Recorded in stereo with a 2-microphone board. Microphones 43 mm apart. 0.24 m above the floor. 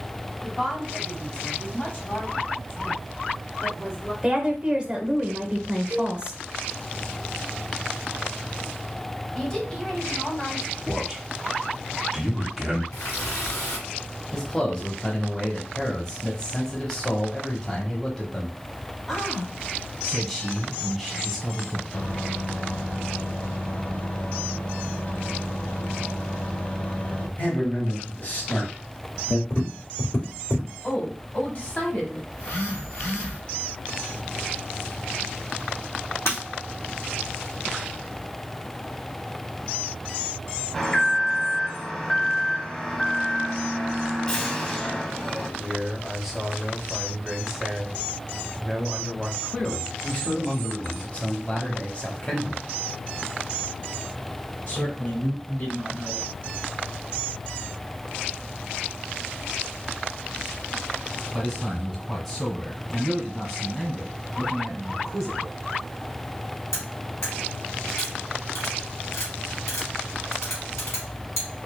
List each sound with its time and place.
0.4 s a woman speaking: centre (ahead or behind), 1.4 m; by 4.1 s 60° left (ahead or behind), 2.5 m
4.2 s a woman speaking: 20° right (ahead or behind), 0.9 m
5.9 s a cowbell: 60° right (ahead or behind), 1.0 m
9.3 s a woman speaking: 20° left (ahead or behind), 1.4 m
10.9 s a man speaking: 5° right (ahead or behind), 1.7 m
12.9 s a running tap: 75° left (ahead or behind), 2 m
14.3 s a man speaking: 15° left (ahead or behind), 1.1 m
19.1 s a man speaking: 5° left (ahead or behind), 1.4 m
21.9 s a microwave: 35° left (ahead or behind), 1.0 m
27.4 s a man speaking: 40° left (ahead or behind), 1.2 m
29.5 s tapping: 75° left (ahead or behind), 2.5 m
30.8 s a woman speaking: 35° left (ahead or behind), 1.1 m
32.3 s a phone buzzing: 70° left (ahead or behind), 2.5 m
36.2 s breaking glass: 85° left, 3 m
40.7 s an alarm: 15° left (ahead or behind), 1.0 m
45.6 s a man speaking: 5° right (ahead or behind), 1.1 m
49.4 s a man speaking: 25° left (ahead or behind), 1.1 m
54.7 s a man speaking: 60° left (ahead or behind), 3 m
61.3 s a man speaking: 5° left (ahead or behind), 1.3 m
66.7 s cutlery clinking: 75° left (ahead or behind), 2.5 m